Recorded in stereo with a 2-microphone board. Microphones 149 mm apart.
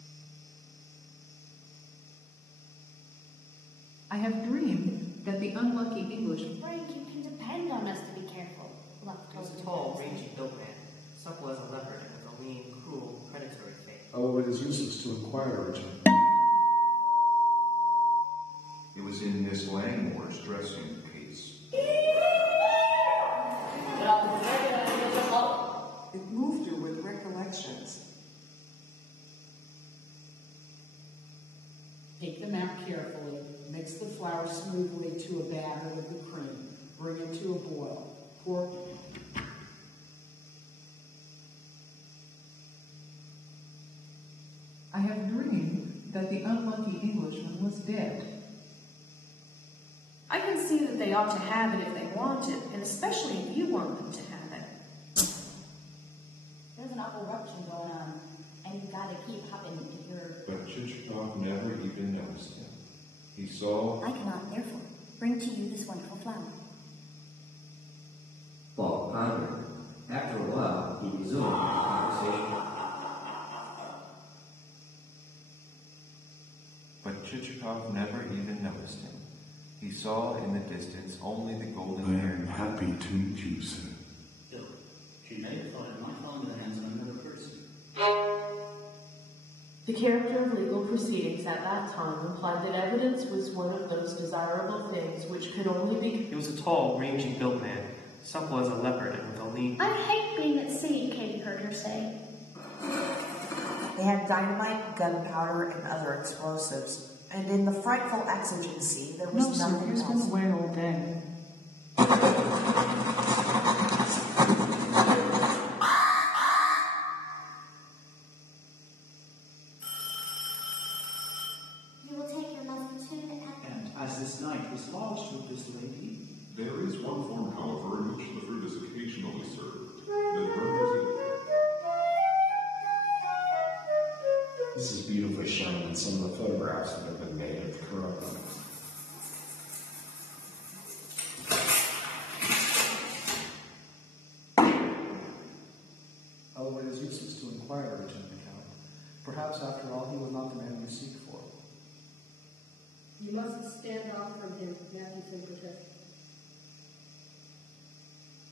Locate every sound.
4.1 s a woman speaking: 10° right (ahead or behind), 1.1 m; by 6.5 s centre (ahead or behind), 2 m
6.6 s a woman speaking: 35° right (ahead or behind), 1.1 m
9.3 s a man speaking: 30° right (ahead or behind), 1.4 m
14.1 s a man speaking: 20° left (ahead or behind), 1.1 m
16.1 s a guitar: 10° left (ahead or behind), 0.6 m
18.9 s a man speaking: 25° right (ahead or behind), 1.7 m
21.7 s a shout: 25° right (ahead or behind), 2.5 m
26.1 s a woman speaking: 20° left (ahead or behind), 1.2 m
32.2 s a woman speaking: 25° left (ahead or behind), 1.1 m
38.7 s a drawer: 60° left (ahead or behind), 0.5 m
44.9 s a woman speaking: 25° right (ahead or behind), 1.0 m
50.3 s a woman speaking: 10° left (ahead or behind), 1.5 m
55.2 s a whoosh: 30° left (ahead or behind), 0.7 m
56.8 s a woman speaking: 25° left (ahead or behind), 1.5 m
60.5 s a man speaking: 60° right (ahead or behind), 3 m
64.0 s a woman speaking: 10° left (ahead or behind), 1.0 m
68.8 s a man speaking: 20° right (ahead or behind), 2.5 m
71.4 s laughter: 65° right (ahead or behind), 3 m
77.0 s a man speaking: 15° right (ahead or behind), 1.1 m
82.0 s a man speaking: 5° right (ahead or behind), 1.5 m
84.5 s a man speaking: 70° right (ahead or behind), 3 m
88.0 s a violin: 45° right (ahead or behind), 0.8 m
89.9 s a woman speaking: 30° right (ahead or behind), 1.6 m
96.3 s a man speaking: 5° left (ahead or behind), 1.3 m
99.8 s a woman speaking: 15° left (ahead or behind), 1.3 m
102.5 s crushing: 15° left (ahead or behind), 2 m
104.0 s a woman speaking: 20° right (ahead or behind), 1.0 m
109.3 s a woman speaking: 5° left (ahead or behind), 1.3 m
112.0 s writing: 30° right (ahead or behind), 0.7 m
115.8 s an alarm: 5° right (ahead or behind), 2.5 m
119.8 s a phone ringing: 5° right (ahead or behind), 3 m
122.0 s a woman speaking: 20° left (ahead or behind), 2 m
123.6 s a woman speaking: 40° right (ahead or behind), 2 m
126.5 s a man speaking: 35° right (ahead or behind), 2.5 m
130.1 s a flute: 85° right, 1.9 m
134.8 s a man speaking: 20° right (ahead or behind), 1.9 m
138.2 s tearing paper: 15° right (ahead or behind), 2.5 m
144.6 s hammering: 25° left (ahead or behind), 0.6 m
146.6 s a man speaking: 15° right (ahead or behind), 1.1 m
153.2 s a woman speaking: 65° right (ahead or behind), 2 m